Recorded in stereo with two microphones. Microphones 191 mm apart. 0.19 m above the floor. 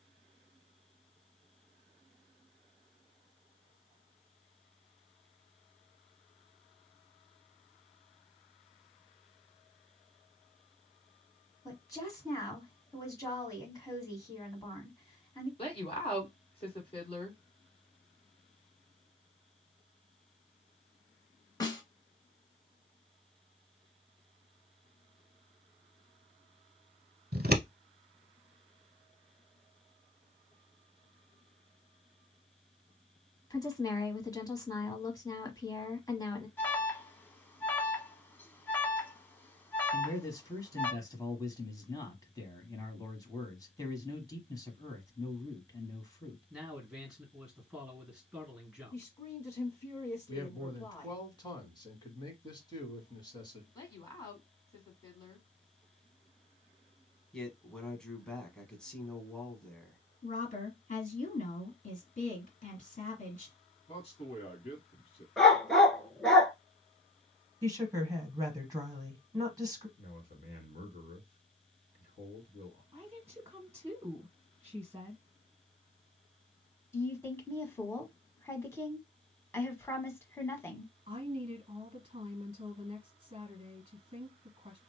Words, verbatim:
But just now it was jolly and cozy here in the barn, and the "Let you out," says the fiddler. Princess Mary, with a gentle smile, looked now at Pierre and now at... And where this first and best of all wisdom is not, there, in our Lord's words, there is no deepness of earth, no root, and no fruit. Now advanced was the follow with a startling jump. He screamed at him furiously. We have more than twelve tons, and could make this do if necessity. "Let you out," says the fiddler. Yet when I drew back, I could see no wall there. Robber, as you know, is big and savage. That's the way I get things. He shook her head rather dryly, not discreet. Now if a man murdereth, behold, will... Why didn't you come too? She said. Do you think me a fool? Cried the king. I have promised her nothing. I needed all the time until the next Saturday to think the question.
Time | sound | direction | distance
11.7 | a woman speaking | 20° left (ahead or behind) | 1.6 m
15.6 | a woman speaking | 30° left (ahead or behind) | 1.9 m
21.6 | a snare drum | 20° left (ahead or behind) | 1.7 m
27.3 | scissors | 55° right (ahead or behind) | 0.7 m
33.5 | a woman speaking | 20° left (ahead or behind) | 1.1 m
36.6 | an alarm | 10° left (ahead or behind) | 0.8 m
39.9 | a man speaking | 20° left (ahead or behind) | 1.1 m
46.5 | a man speaking | 5° right (ahead or behind) | 1.8 m
48.9 | a woman speaking | 15° left (ahead or behind) | 1.3 m
50.3 | a man speaking | 20° left (ahead or behind) | 1.3 m
53.8 | a woman speaking | 20° left (ahead or behind) | 1.6 m
57.3 | a man speaking | 5° left (ahead or behind) | 1.1 m
60.2 | a woman speaking | 45° left (ahead or behind) | 2 m
63.9 | a man speaking | 35° left (ahead or behind) | 1.2 m
65.4 | a dog barking | 5° left (ahead or behind) | 0.9 m
67.6 | a woman speaking | 20° right (ahead or behind) | 1.0 m
70.0 | a man speaking | 40° left (ahead or behind) | 1.7 m
72.9 | a woman speaking | 15° right (ahead or behind) | 1.3 m
76.9 | a woman speaking | 15° left (ahead or behind) | 1.1 m
81.1 | a woman speaking | 30° right (ahead or behind) | 1.3 m